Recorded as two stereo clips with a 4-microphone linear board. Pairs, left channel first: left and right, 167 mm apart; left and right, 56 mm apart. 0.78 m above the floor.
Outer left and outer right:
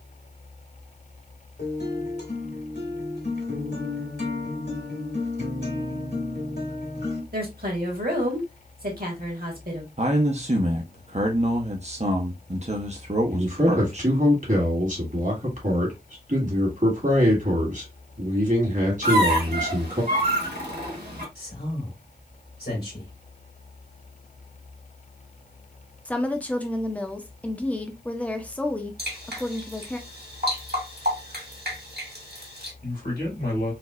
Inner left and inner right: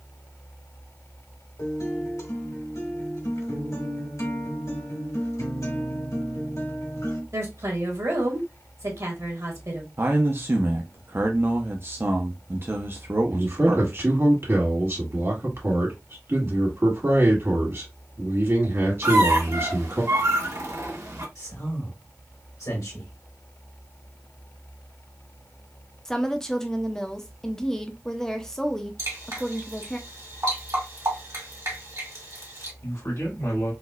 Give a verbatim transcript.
There's plenty of room, said Catherine hospitable. High in the sumac, the Cardinal had sung until his throat was parched. In front of two hotels, a block apart, stood their proprietors, waving hats and arms and co- So, said she. Some of the children in the mills, indeed, were there solely according to their parents. You forget, my love,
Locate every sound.
1.6 s a guitar: 75° left (ahead or behind), 1.4 m
7.3 s a woman speaking: 60° right (ahead or behind), 1.5 m
10.0 s a man speaking: 40° right (ahead or behind), 0.5 m
13.3 s a man speaking: 50° right (ahead or behind), 2.0 m
19.0 s a squeak: 75° right (ahead or behind), 1.5 m
21.4 s a man speaking: 70° left (ahead or behind), 1.7 m
26.1 s a woman speaking: 10° left (ahead or behind), 0.5 m
29.0 s dripping: 75° right (ahead or behind), 2 m
32.8 s a man speaking: 65° left (ahead or behind), 1.8 m